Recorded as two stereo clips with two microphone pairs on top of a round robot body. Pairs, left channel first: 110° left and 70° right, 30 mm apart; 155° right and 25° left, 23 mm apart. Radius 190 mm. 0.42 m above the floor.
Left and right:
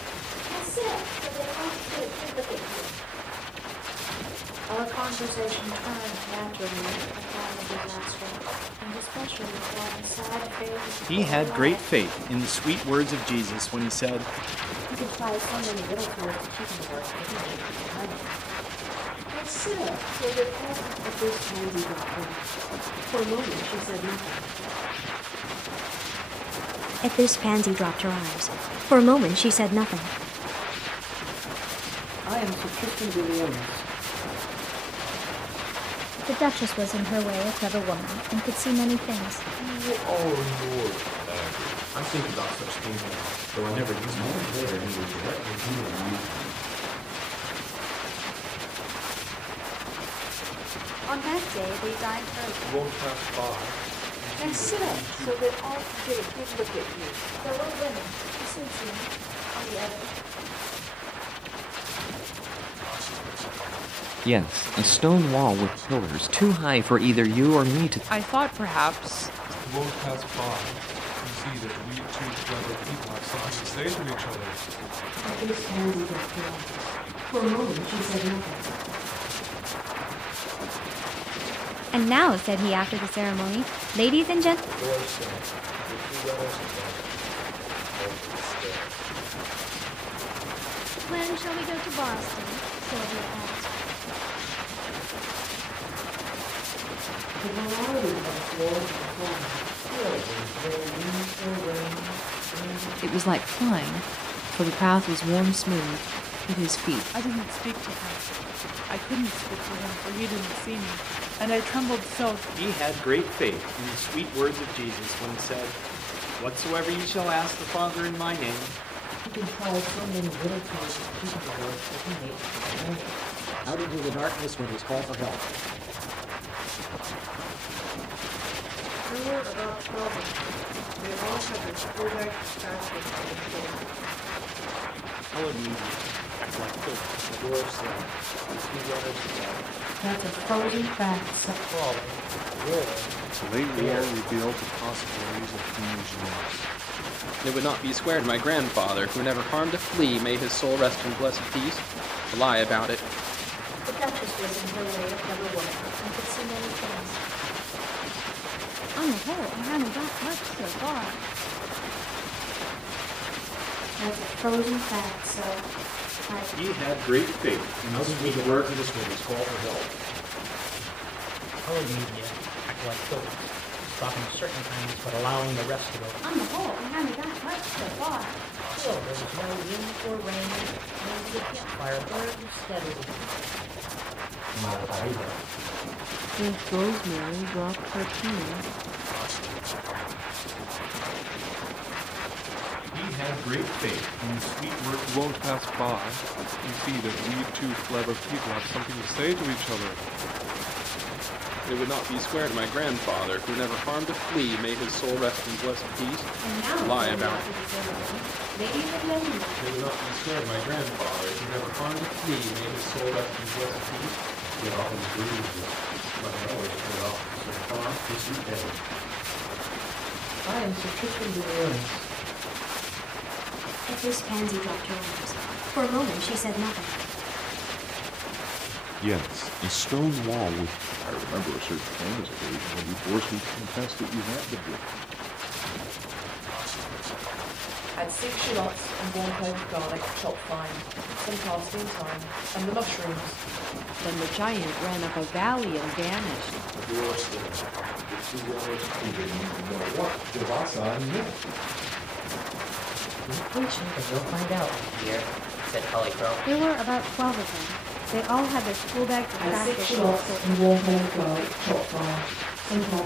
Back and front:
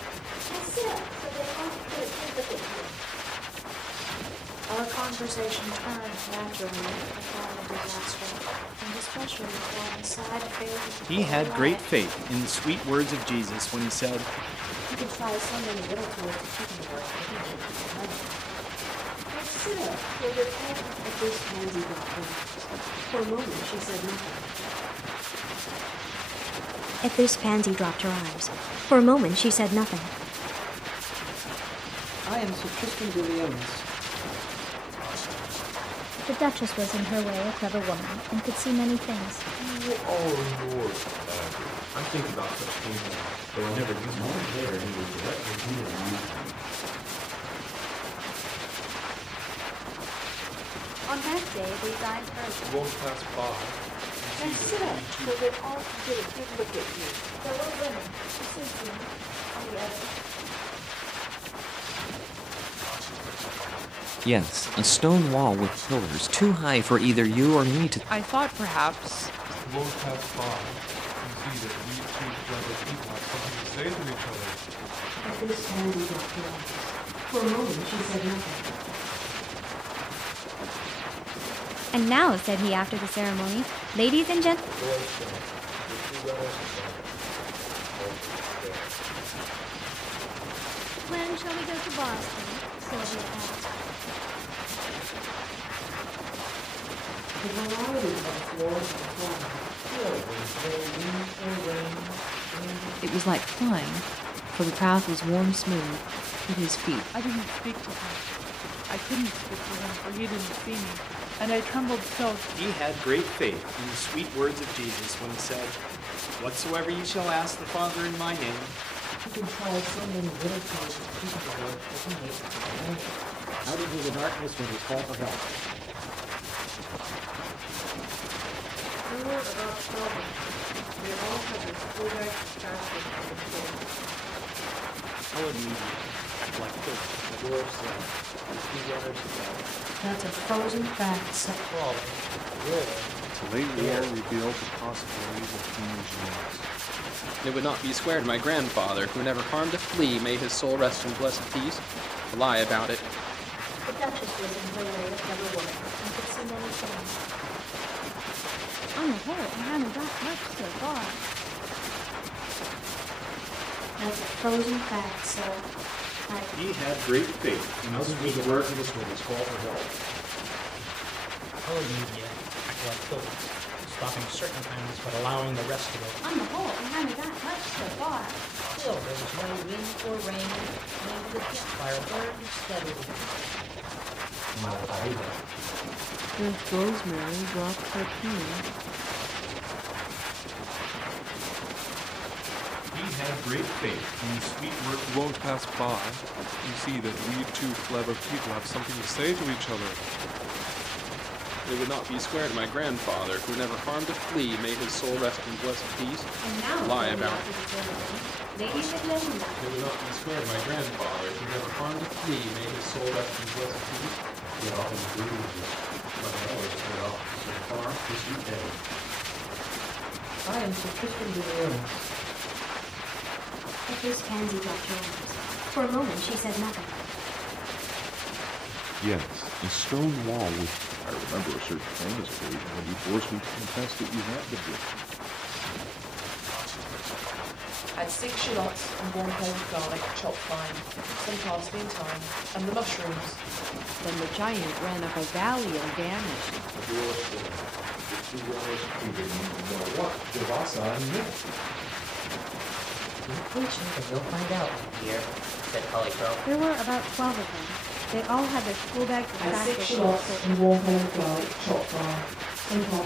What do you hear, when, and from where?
0.5 s a woman speaking: 110° right, 9 m
4.7 s a woman speaking: 50° right, 3 m
11.1 s a man speaking: 105° left, 1.0 m
14.9 s a woman speaking: 140° left, 4 m
19.3 s a woman speaking: 160° right, 7.5 m
21.0 s a woman speaking: 135° left, 2.5 m
27.0 s a woman speaking: 135° right, 1.0 m
32.3 s a man speaking: 85° right, 2 m
36.3 s a woman speaking: 35° left, 1.0 m
39.6 s a man speaking: 150° right, 2.5 m
41.9 s a man speaking: 165° right, 7 m
44.1 s a man speaking: 110° right, 5.5 m
51.1 s a woman speaking: 15° left, 2.5 m
52.6 s a man speaking: 55° right, 3 m
54.4 s a woman speaking: 150° right, 2 m
57.4 s a woman speaking: 165° right, 3.5 m
64.2 s a man speaking: 65° right, 0.8 m
68.1 s a woman speaking: 135° left, 0.8 m
69.7 s a man speaking: 160° right, 3.5 m
75.2 s a woman speaking: 65° right, 6 m
81.9 s a woman speaking: 130° right, 0.7 m
84.7 s a man speaking: 15° left, 3 m
91.1 s a woman speaking: 85° left, 1.2 m
97.4 s a woman speaking: 55° right, 6.5 m
99.9 s a man speaking: 55° right, 4 m
103.0 s a woman speaking: 165° left, 1.0 m
107.1 s a woman speaking: straight behind, 1.3 m
112.6 s a man speaking: 125° left, 2.5 m
119.2 s a woman speaking: 150° left, 3 m
123.7 s a man speaking: 45° left, 1.7 m
129.1 s a woman speaking: 165° right, 9 m
135.3 s a man speaking: 20° right, 1.3 m
137.3 s a man speaking: straight behind, 6 m
140.0 s a woman speaking: 125° left, 4 m
141.6 s a man speaking: 55° left, 2.0 m
143.4 s a man speaking: 50° left, 1.3 m
147.4 s a man speaking: 130° left, 1.1 m
153.9 s a woman speaking: 175° left, 6.5 m
159.0 s a woman speaking: 160° left, 1.0 m
164.0 s a woman speaking: 45° right, 5 m
166.6 s a man speaking: 170° left, 6 m
167.9 s a man speaking: 165° left, 5 m
171.6 s a man speaking: 110° left, 2.5 m
176.2 s a woman speaking: 100° right, 4 m
178.8 s a man speaking: 90° right, 2.5 m
184.6 s a man speaking: 60° right, 6 m
186.4 s a woman speaking: 85° right, 0.9 m
192.9 s a man speaking: 45° right, 4.5 m
195.1 s a man speaking: 60° right, 1.1 m
201.7 s a man speaking: 130° left, 1.4 m
206.4 s a woman speaking: 100° right, 7 m
209.6 s a man speaking: 30° right, 4 m
214.6 s a man speaking: 100° right, 9 m
220.5 s a man speaking: 130° right, 3 m
223.9 s a woman speaking: 170° right, 4.5 m
229.0 s a man speaking: 30° left, 1.0 m
231.1 s a man speaking: 125° right, 1.1 m
238.0 s a woman speaking: 95° right, 3.5 m
244.0 s a woman speaking: 75° left, 1.6 m
246.8 s a man speaking: 25° right, 6.5 m
249.0 s a man speaking: 45° right, 10 m
253.3 s a man speaking: 160° left, 3.5 m
256.5 s a woman speaking: 150° left, 1.3 m
259.4 s a woman speaking: 65° right, 9.5 m